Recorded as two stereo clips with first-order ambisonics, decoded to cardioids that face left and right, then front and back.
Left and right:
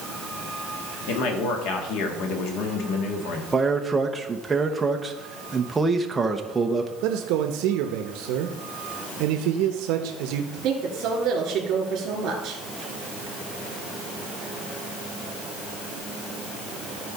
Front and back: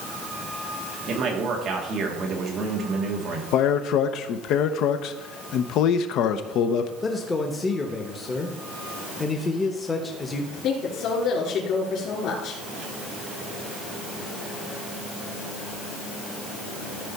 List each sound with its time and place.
1.1 s a man speaking: 120° left, 1.8 m
3.5 s a man speaking: 15° right, 0.7 m
7.0 s a man speaking: 75° right, 0.9 m
10.5 s a woman speaking: 45° right, 3 m